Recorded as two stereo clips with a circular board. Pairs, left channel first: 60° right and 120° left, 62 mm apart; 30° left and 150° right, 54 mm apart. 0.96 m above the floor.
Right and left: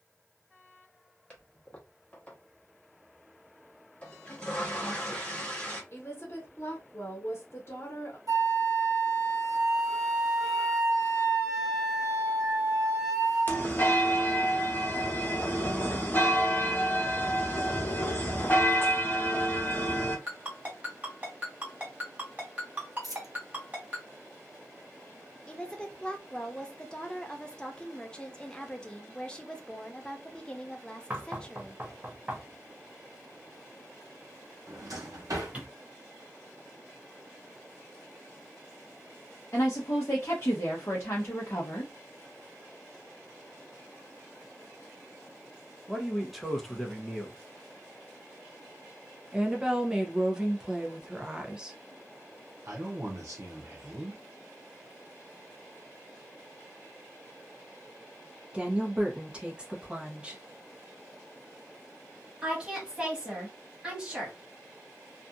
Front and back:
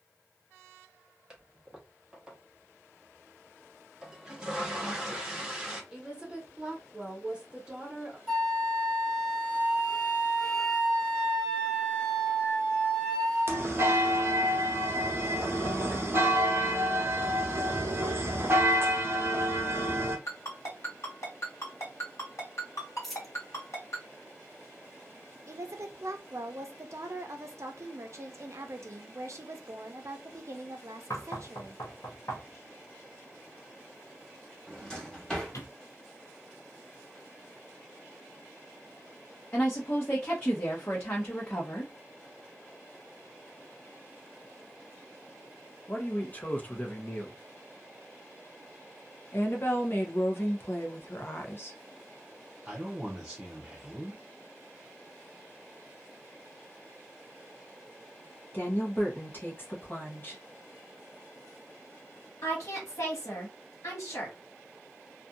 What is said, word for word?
Elizabeth Blackwell was the daughter of Elizabeth Blackwell was the daughter of a stocking merchant in Aberdeen, where she was born about the beginning of last century. And I suppose they kept you there for a time to recover? Why do you eat toast with every meal? Annabelle made roving play with her eyes. I don't want to see him hang. Daniel Burton takes the plunge. I can't say, sir. I'm sure.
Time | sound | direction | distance
1.3 | a toilet flushing | 95° right | 0.9 m
5.9 | a woman speaking | 85° right | 1.0 m
8.3 | a flute | 110° left | 1.2 m
13.5 | a bell | 115° right | 0.7 m
20.3 | a ringtone | 55° left | 1.5 m
23.0 | a dropped coin | 120° left | 0.9 m
25.5 | a woman speaking | 135° right | 0.6 m
31.1 | knocking | 50° left | 0.7 m
34.7 | a drawer | 105° left | 1.3 m
39.5 | a woman speaking | 20° right | 0.7 m
45.9 | a man speaking | 30° left | 0.7 m
49.3 | a woman speaking | 50° left | 0.6 m
52.6 | a man speaking | 140° left | 0.6 m
58.5 | a woman speaking | 55° left | 0.9 m
62.4 | a woman speaking | 45° left | 1.4 m